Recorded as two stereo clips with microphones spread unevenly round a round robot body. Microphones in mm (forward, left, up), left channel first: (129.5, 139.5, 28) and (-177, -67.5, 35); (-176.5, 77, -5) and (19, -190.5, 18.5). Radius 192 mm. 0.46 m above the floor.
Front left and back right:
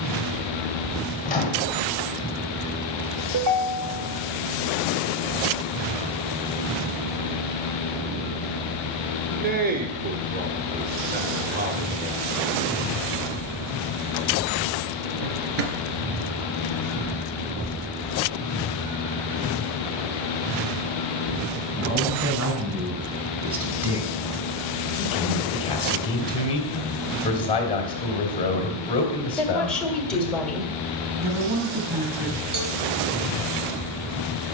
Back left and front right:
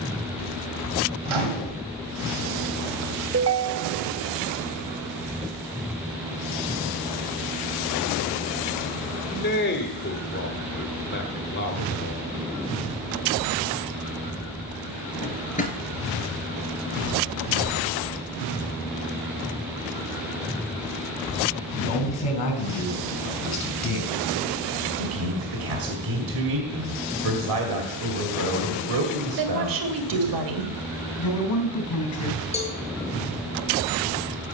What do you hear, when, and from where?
1.2 s a microwave: 35° right, 1.8 m
3.3 s a ringtone: 100° right, 1.0 m
9.3 s a man speaking: 160° left, 1.5 m
15.2 s a drawer: 165° right, 2.5 m
21.8 s a man speaking: 165° left, 4 m
25.0 s a man speaking: 40° right, 2 m
29.4 s a woman speaking: 55° right, 1.7 m
31.2 s a man speaking: 160° left, 3.5 m
32.5 s a cowbell: 170° right, 2.5 m